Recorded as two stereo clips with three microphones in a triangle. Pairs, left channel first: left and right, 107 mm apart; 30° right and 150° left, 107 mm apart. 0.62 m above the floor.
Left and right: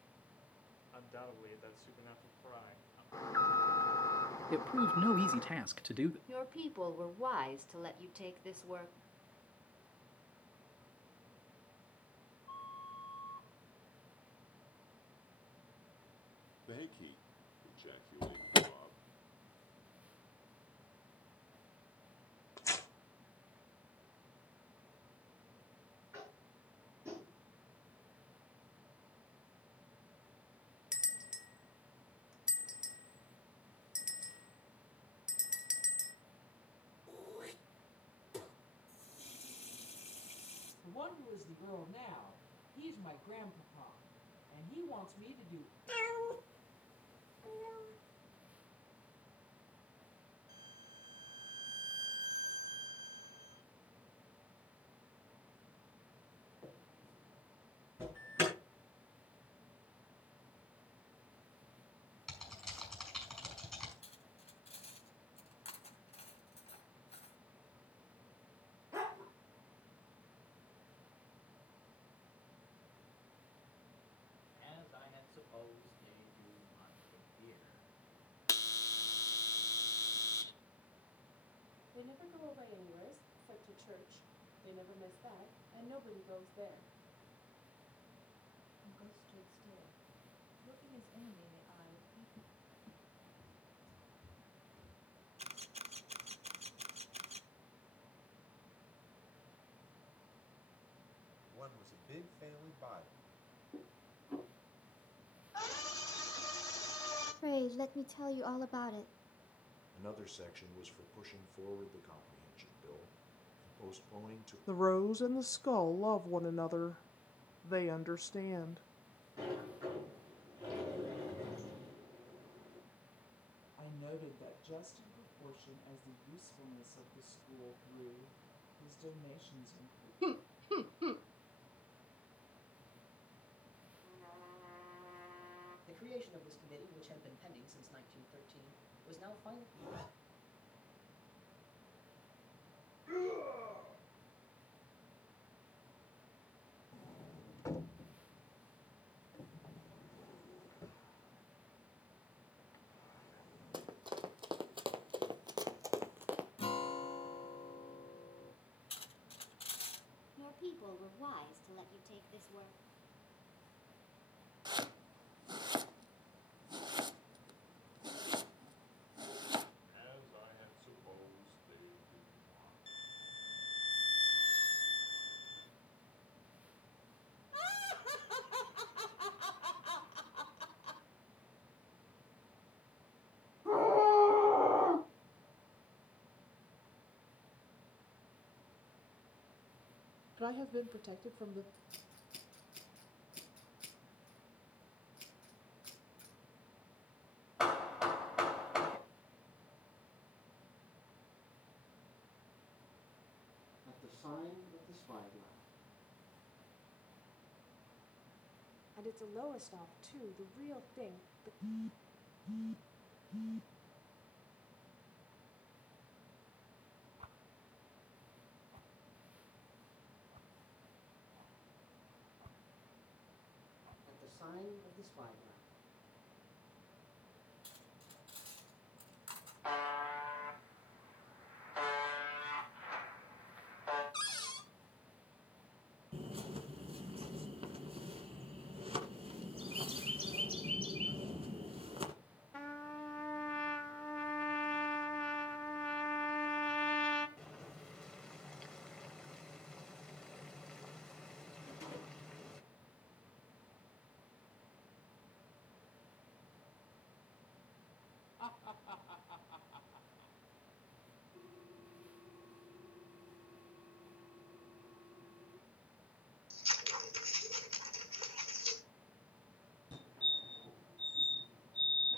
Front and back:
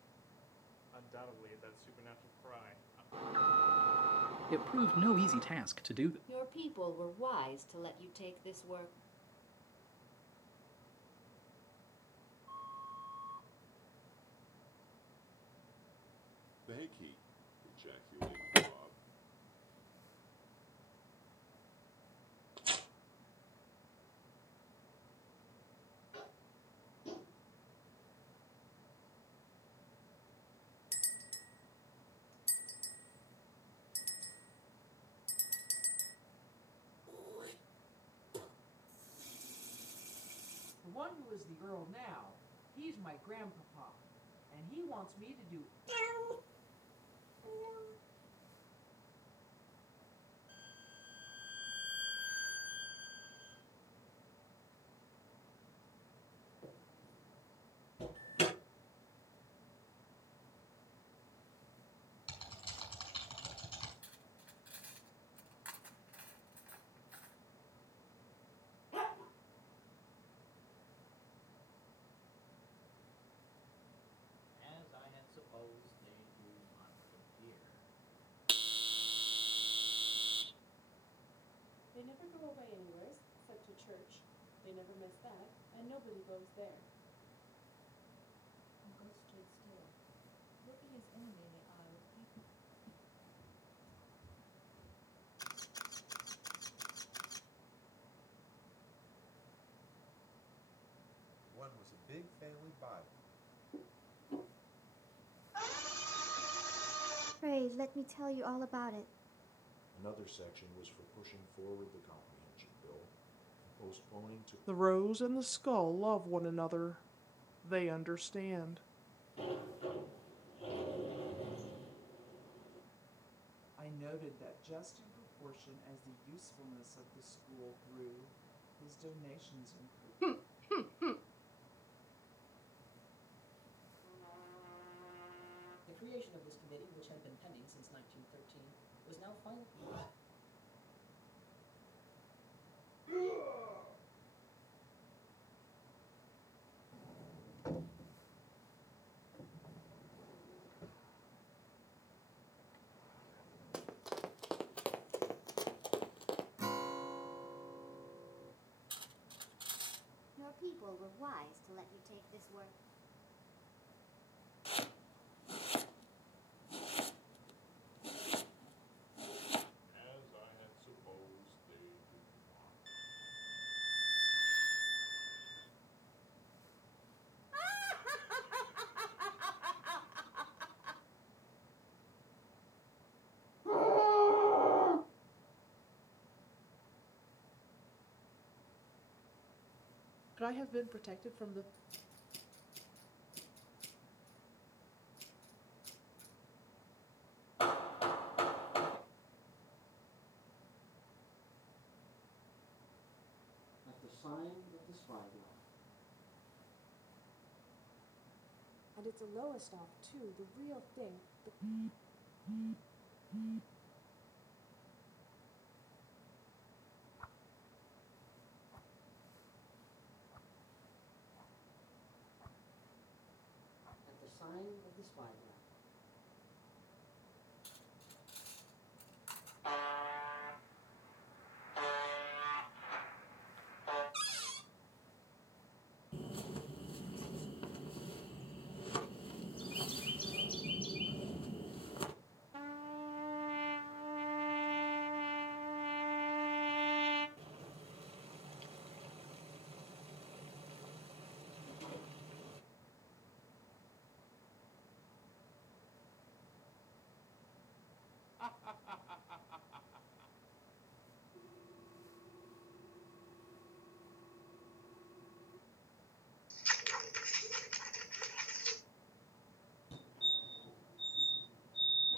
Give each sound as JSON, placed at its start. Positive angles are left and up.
{"t": 0.9, "sound": "a man speaking", "azimuth_deg": 20, "distance_m": 2.5}
{"t": 3.1, "sound": "an alarm", "azimuth_deg": 145, "distance_m": 1.2}
{"t": 4.5, "sound": "a man speaking", "azimuth_deg": -145, "distance_m": 0.7}
{"t": 6.3, "sound": "a woman speaking", "azimuth_deg": -15, "distance_m": 1.6}
{"t": 12.5, "sound": "a flute", "azimuth_deg": 90, "distance_m": 1.9}
{"t": 16.7, "sound": "a man speaking", "azimuth_deg": 120, "distance_m": 1.0}
{"t": 18.2, "sound": "an alarm", "azimuth_deg": 80, "distance_m": 0.9}
{"t": 22.6, "sound": "tearing paper", "azimuth_deg": 145, "distance_m": 1.0}
{"t": 26.1, "sound": "tapping", "azimuth_deg": -25, "distance_m": 6.5}
{"t": 30.9, "sound": "a bell", "azimuth_deg": -5, "distance_m": 1.0}
{"t": 37.1, "sound": "throat clearing", "azimuth_deg": -175, "distance_m": 2.5}
{"t": 38.9, "sound": "a running tap", "azimuth_deg": 90, "distance_m": 2.5}
{"t": 40.8, "sound": "a woman speaking", "azimuth_deg": 75, "distance_m": 3.0}
{"t": 45.9, "sound": "a cat meowing", "azimuth_deg": 170, "distance_m": 2.5}
{"t": 50.5, "sound": "a violin", "azimuth_deg": -140, "distance_m": 2.0}
{"t": 56.6, "sound": "a finger snap", "azimuth_deg": -25, "distance_m": 5.0}
{"t": 58.0, "sound": "an alarm", "azimuth_deg": -25, "distance_m": 6.5}
{"t": 62.3, "sound": "typing on a keyboard", "azimuth_deg": 5, "distance_m": 6.0}
{"t": 64.0, "sound": "cutlery clinking", "azimuth_deg": 75, "distance_m": 2.5}
{"t": 68.9, "sound": "a dog barking", "azimuth_deg": -25, "distance_m": 3.0}
{"t": 74.5, "sound": "a man speaking", "azimuth_deg": 15, "distance_m": 4.0}
{"t": 78.5, "sound": "a bell", "azimuth_deg": 140, "distance_m": 0.7}
{"t": 81.9, "sound": "a woman speaking", "azimuth_deg": -45, "distance_m": 4.0}
{"t": 88.8, "sound": "a woman speaking", "azimuth_deg": -10, "distance_m": 4.0}
{"t": 92.4, "sound": "a cupboard door", "azimuth_deg": 0, "distance_m": 5.5}
{"t": 95.4, "sound": "a camera shutter", "azimuth_deg": -85, "distance_m": 0.6}
{"t": 101.5, "sound": "a man speaking", "azimuth_deg": -155, "distance_m": 2.0}
{"t": 103.7, "sound": "dishes clattering", "azimuth_deg": -10, "distance_m": 5.0}
{"t": 105.5, "sound": "a scream", "azimuth_deg": 30, "distance_m": 4.0}
{"t": 107.4, "sound": "a woman speaking", "azimuth_deg": 105, "distance_m": 0.8}
{"t": 109.9, "sound": "a man speaking", "azimuth_deg": 0, "distance_m": 2.0}
{"t": 114.7, "sound": "a woman speaking", "azimuth_deg": 65, "distance_m": 0.6}
{"t": 119.4, "sound": "a sliding door", "azimuth_deg": -35, "distance_m": 9.5}
{"t": 123.8, "sound": "a woman speaking", "azimuth_deg": 60, "distance_m": 3.0}
{"t": 130.2, "sound": "laughter", "azimuth_deg": -105, "distance_m": 1.3}
{"t": 134.0, "sound": "a trumpet", "azimuth_deg": -10, "distance_m": 3.5}
{"t": 135.9, "sound": "a man speaking", "azimuth_deg": -10, "distance_m": 3.0}
{"t": 139.8, "sound": "a zipper", "azimuth_deg": -15, "distance_m": 10.0}
{"t": 143.1, "sound": "a scream", "azimuth_deg": -30, "distance_m": 7.5}
{"t": 146.9, "sound": "a sliding door", "azimuth_deg": 25, "distance_m": 0.6}
{"t": 153.7, "sound": "running footsteps", "azimuth_deg": -130, "distance_m": 1.5}
{"t": 156.6, "sound": "a guitar", "azimuth_deg": 95, "distance_m": 1.1}
{"t": 158.9, "sound": "cutlery clinking", "azimuth_deg": 110, "distance_m": 0.9}
{"t": 160.4, "sound": "a woman speaking", "azimuth_deg": 95, "distance_m": 1.6}
{"t": 164.7, "sound": "chopping", "azimuth_deg": -45, "distance_m": 0.7}
{"t": 169.9, "sound": "a man speaking", "azimuth_deg": -50, "distance_m": 4.5}
{"t": 172.9, "sound": "a violin", "azimuth_deg": 55, "distance_m": 0.6}
{"t": 177.5, "sound": "laughter", "azimuth_deg": 80, "distance_m": 3.0}
{"t": 183.7, "sound": "a scream", "azimuth_deg": -20, "distance_m": 4.5}
{"t": 190.4, "sound": "a woman speaking", "azimuth_deg": -125, "distance_m": 1.4}
{"t": 191.7, "sound": "scissors", "azimuth_deg": -10, "distance_m": 5.5}
{"t": 197.6, "sound": "hammering", "azimuth_deg": -5, "distance_m": 3.0}
{"t": 203.8, "sound": "a man speaking", "azimuth_deg": -10, "distance_m": 6.5}
{"t": 209.0, "sound": "a woman speaking", "azimuth_deg": -170, "distance_m": 1.7}
{"t": 211.6, "sound": "a phone buzzing", "azimuth_deg": 180, "distance_m": 0.9}
{"t": 217.2, "sound": "a whoosh", "azimuth_deg": -90, "distance_m": 0.5}
{"t": 224.1, "sound": "a man speaking", "azimuth_deg": -45, "distance_m": 3.5}
{"t": 227.6, "sound": "cutlery clinking", "azimuth_deg": -55, "distance_m": 4.0}
{"t": 229.6, "sound": "a buzzer", "azimuth_deg": -15, "distance_m": 4.0}
{"t": 234.1, "sound": "a cupboard door", "azimuth_deg": 135, "distance_m": 1.8}
{"t": 236.1, "sound": "a bird", "azimuth_deg": -65, "distance_m": 1.9}
{"t": 242.5, "sound": "a trumpet", "azimuth_deg": 170, "distance_m": 1.4}
{"t": 247.4, "sound": "boiling", "azimuth_deg": 170, "distance_m": 1.4}
{"t": 251.6, "sound": "a rattle", "azimuth_deg": -30, "distance_m": 9.0}
{"t": 258.4, "sound": "laughter", "azimuth_deg": 60, "distance_m": 2.5}
{"t": 261.3, "sound": "a ringtone", "azimuth_deg": -15, "distance_m": 7.0}
{"t": 266.5, "sound": "scissors", "azimuth_deg": -105, "distance_m": 1.9}
{"t": 269.9, "sound": "a fire alarm", "azimuth_deg": -45, "distance_m": 9.5}